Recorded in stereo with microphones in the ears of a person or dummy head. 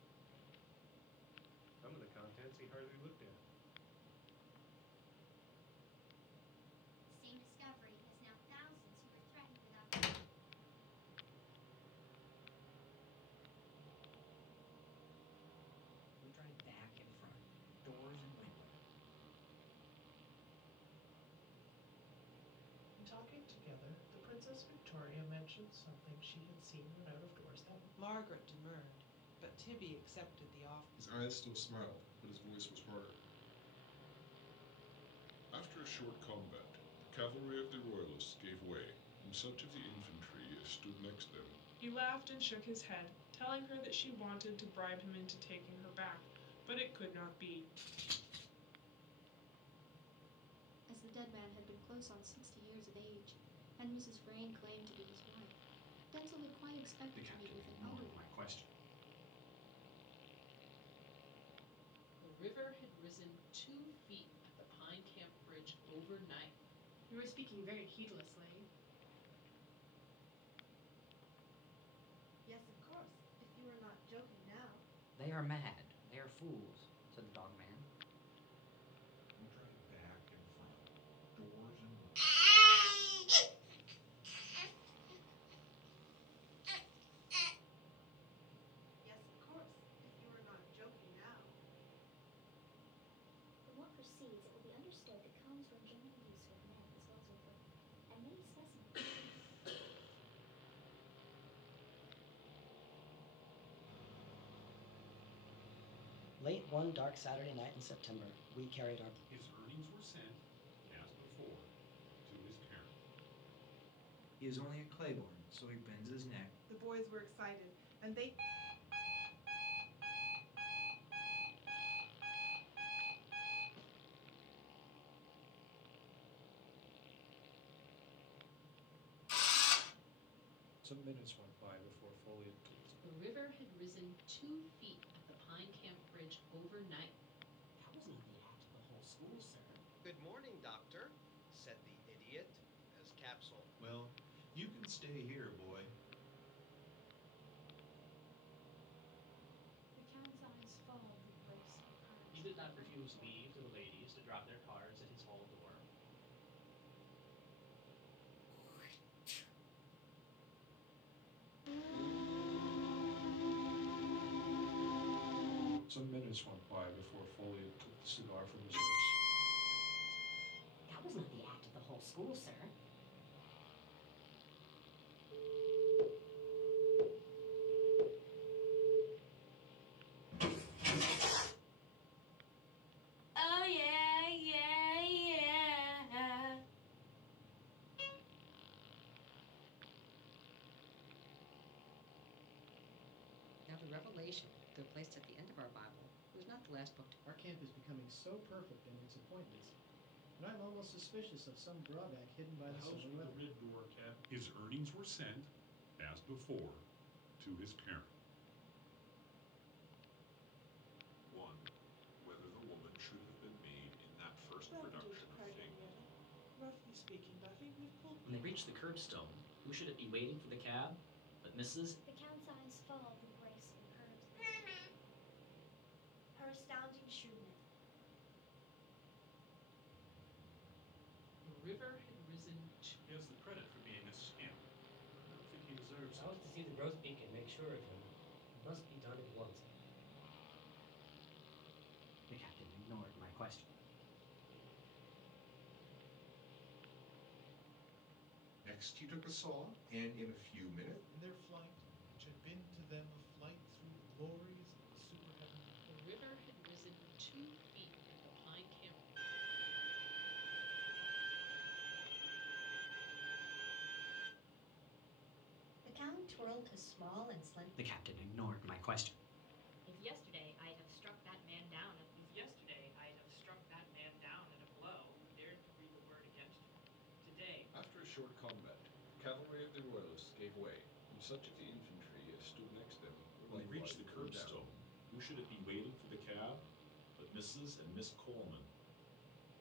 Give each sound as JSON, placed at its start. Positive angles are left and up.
{"t": 1.8, "sound": "a man speaking", "side_deg": -10, "distance_m": 0.6}
{"t": 7.1, "sound": "a woman speaking", "side_deg": -75, "distance_m": 2.5}
{"t": 9.9, "sound": "a door slam", "side_deg": 65, "distance_m": 0.6}
{"t": 16.2, "sound": "a man speaking", "side_deg": 65, "distance_m": 1.5}
{"t": 23.0, "sound": "a woman speaking", "side_deg": -55, "distance_m": 2.5}
{"t": 28.0, "sound": "a woman speaking", "side_deg": 20, "distance_m": 0.7}
{"t": 31.0, "sound": "a man speaking", "side_deg": 60, "distance_m": 1.9}
{"t": 35.5, "sound": "a man speaking", "side_deg": 50, "distance_m": 0.7}
{"t": 41.8, "sound": "a woman speaking", "side_deg": 45, "distance_m": 1.2}
{"t": 47.8, "sound": "scissors", "side_deg": -15, "distance_m": 0.7}
{"t": 50.9, "sound": "a woman speaking", "side_deg": -25, "distance_m": 0.6}
{"t": 57.1, "sound": "a man speaking", "side_deg": -65, "distance_m": 1.4}
{"t": 62.2, "sound": "a woman speaking", "side_deg": 65, "distance_m": 0.9}
{"t": 67.1, "sound": "a woman speaking", "side_deg": -25, "distance_m": 1.0}
{"t": 72.5, "sound": "a woman speaking", "side_deg": -70, "distance_m": 1.4}
{"t": 75.2, "sound": "a man speaking", "side_deg": 0, "distance_m": 0.6}
{"t": 79.3, "sound": "a man speaking", "side_deg": -50, "distance_m": 1.0}
{"t": 82.2, "sound": "a baby crying", "side_deg": -85, "distance_m": 1.6}
{"t": 89.0, "sound": "a woman speaking", "side_deg": -55, "distance_m": 2.0}
{"t": 93.7, "sound": "a woman speaking", "side_deg": -30, "distance_m": 0.6}
{"t": 98.9, "sound": "a cough", "side_deg": 40, "distance_m": 0.6}
{"t": 103.9, "sound": "a microwave", "side_deg": -90, "distance_m": 2.0}
{"t": 106.4, "sound": "a man speaking", "side_deg": 30, "distance_m": 0.6}
{"t": 109.3, "sound": "a man speaking", "side_deg": -70, "distance_m": 2.0}
{"t": 114.4, "sound": "a man speaking", "side_deg": 40, "distance_m": 0.9}
{"t": 116.7, "sound": "a woman speaking", "side_deg": -65, "distance_m": 0.6}
{"t": 118.4, "sound": "an alarm clock", "side_deg": -60, "distance_m": 0.7}
{"t": 123.8, "sound": "a snare drum", "side_deg": -20, "distance_m": 0.9}
{"t": 129.3, "sound": "a drill", "side_deg": 60, "distance_m": 1.0}
{"t": 130.8, "sound": "a man speaking", "side_deg": -45, "distance_m": 0.6}
{"t": 133.0, "sound": "a woman speaking", "side_deg": -80, "distance_m": 2.0}
{"t": 137.8, "sound": "a woman speaking", "side_deg": -85, "distance_m": 1.9}
{"t": 140.0, "sound": "a man speaking", "side_deg": 0, "distance_m": 0.6}
{"t": 143.8, "sound": "a man speaking", "side_deg": 0, "distance_m": 0.9}
{"t": 150.0, "sound": "a woman speaking", "side_deg": -65, "distance_m": 0.9}
{"t": 152.3, "sound": "a man speaking", "side_deg": -30, "distance_m": 1.4}
{"t": 158.5, "sound": "throat clearing", "side_deg": 45, "distance_m": 1.1}
{"t": 161.7, "sound": "singing", "side_deg": 55, "distance_m": 0.5}
{"t": 165.9, "sound": "a man speaking", "side_deg": -55, "distance_m": 1.8}
{"t": 168.7, "sound": "a violin", "side_deg": 45, "distance_m": 1.0}
{"t": 170.9, "sound": "a woman speaking", "side_deg": -15, "distance_m": 1.0}
{"t": 175.3, "sound": "an alarm", "side_deg": 60, "distance_m": 1.6}
{"t": 180.3, "sound": "crushing", "side_deg": -50, "distance_m": 2.5}
{"t": 183.3, "sound": "singing", "side_deg": 20, "distance_m": 1.1}
{"t": 188.0, "sound": "a violin", "side_deg": 25, "distance_m": 0.9}
{"t": 193.7, "sound": "a man speaking", "side_deg": -60, "distance_m": 0.5}
{"t": 197.2, "sound": "a man speaking", "side_deg": -45, "distance_m": 0.5}
{"t": 202.7, "sound": "a man speaking", "side_deg": -85, "distance_m": 1.9}
{"t": 204.3, "sound": "a man speaking", "side_deg": -45, "distance_m": 0.6}
{"t": 211.3, "sound": "a man speaking", "side_deg": 80, "distance_m": 1.2}
{"t": 214.7, "sound": "a woman speaking", "side_deg": -35, "distance_m": 0.6}
{"t": 218.2, "sound": "a man speaking", "side_deg": -90, "distance_m": 1.0}
{"t": 222.1, "sound": "a woman speaking", "side_deg": 30, "distance_m": 0.9}
{"t": 224.3, "sound": "a child speaking", "side_deg": 0, "distance_m": 0.9}
{"t": 226.4, "sound": "a woman speaking", "side_deg": 30, "distance_m": 1.3}
{"t": 231.4, "sound": "a woman speaking", "side_deg": -15, "distance_m": 1.1}
{"t": 233.1, "sound": "a man speaking", "side_deg": -15, "distance_m": 1.2}
{"t": 236.1, "sound": "a man speaking", "side_deg": -70, "distance_m": 2.0}
{"t": 242.3, "sound": "a man speaking", "side_deg": 20, "distance_m": 0.6}
{"t": 248.6, "sound": "a man speaking", "side_deg": -75, "distance_m": 2.5}
{"t": 251.1, "sound": "a man speaking", "side_deg": -35, "distance_m": 0.8}
{"t": 255.9, "sound": "a woman speaking", "side_deg": -40, "distance_m": 0.6}
{"t": 259.2, "sound": "a violin", "side_deg": -30, "distance_m": 1.3}
{"t": 265.9, "sound": "a woman speaking", "side_deg": -55, "distance_m": 2.5}
{"t": 267.8, "sound": "a man speaking", "side_deg": 70, "distance_m": 0.7}
{"t": 269.9, "sound": "a woman speaking", "side_deg": -15, "distance_m": 0.7}
{"t": 272.1, "sound": "a woman speaking", "side_deg": -75, "distance_m": 2.0}
{"t": 277.7, "sound": "a man speaking", "side_deg": 65, "distance_m": 0.9}
{"t": 283.5, "sound": "a man speaking", "side_deg": -85, "distance_m": 1.7}